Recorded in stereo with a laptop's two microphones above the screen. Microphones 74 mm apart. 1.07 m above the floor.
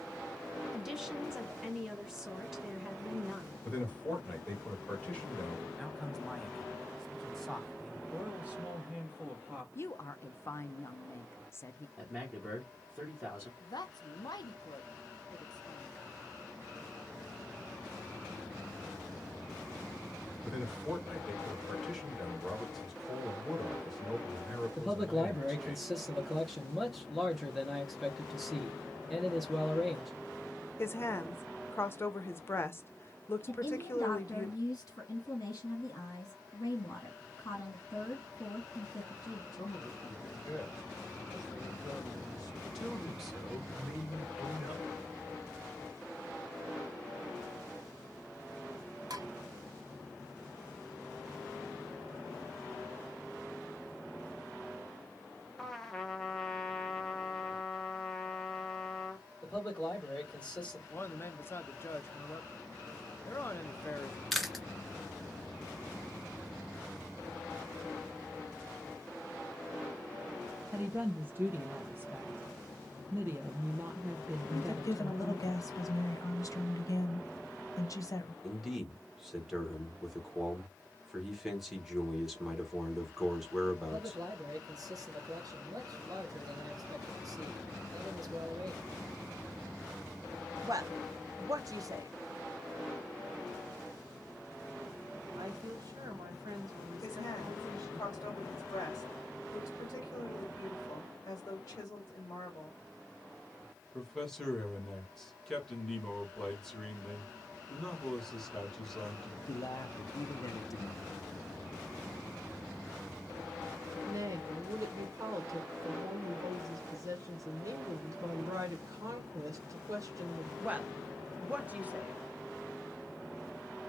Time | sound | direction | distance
0.7 | a woman speaking | 5° right (ahead or behind) | 1.6 m
3.6 | a man speaking | 15° left (ahead or behind) | 1.7 m
5.8 | a man speaking | centre (ahead or behind) | 1.6 m
8.1 | a man speaking | 20° right (ahead or behind) | 1.0 m
9.8 | a woman speaking | 35° left (ahead or behind) | 0.5 m
12.0 | a man speaking | centre (ahead or behind) | 1.1 m
13.6 | a woman speaking | 70° left (ahead or behind) | 0.5 m
20.4 | a man speaking | centre (ahead or behind) | 1.8 m
24.8 | a man speaking | centre (ahead or behind) | 0.8 m
30.8 | a woman speaking | 35° left (ahead or behind) | 0.8 m
33.5 | a woman speaking | 50° left (ahead or behind) | 2 m
39.5 | a man speaking | 45° left (ahead or behind) | 1.9 m
42.6 | a man speaking | 5° right (ahead or behind) | 1.2 m
49.1 | dishes clattering | 60° right (ahead or behind) | 0.5 m
55.6 | a trumpet | 5° left (ahead or behind) | 0.7 m
59.4 | a man speaking | 15° left (ahead or behind) | 1.6 m
60.9 | a man speaking | 35° left (ahead or behind) | 0.5 m
64.3 | chewing | centre (ahead or behind) | 0.9 m
70.7 | a woman speaking | 25° right (ahead or behind) | 0.6 m
74.5 | a woman speaking | 50° left (ahead or behind) | 1.0 m
78.4 | a man speaking | 5° right (ahead or behind) | 1.2 m
83.8 | a man speaking | 55° right (ahead or behind) | 1.2 m
90.6 | a woman speaking | 50° right (ahead or behind) | 0.8 m
95.4 | a woman speaking | 60° right (ahead or behind) | 1.5 m
97.0 | a woman speaking | 45° left (ahead or behind) | 1.7 m
103.9 | a man speaking | 10° left (ahead or behind) | 1.3 m
109.5 | a man speaking | 50° left (ahead or behind) | 0.6 m
114.0 | a woman speaking | 45° right (ahead or behind) | 0.9 m
120.6 | a woman speaking | 20° right (ahead or behind) | 0.6 m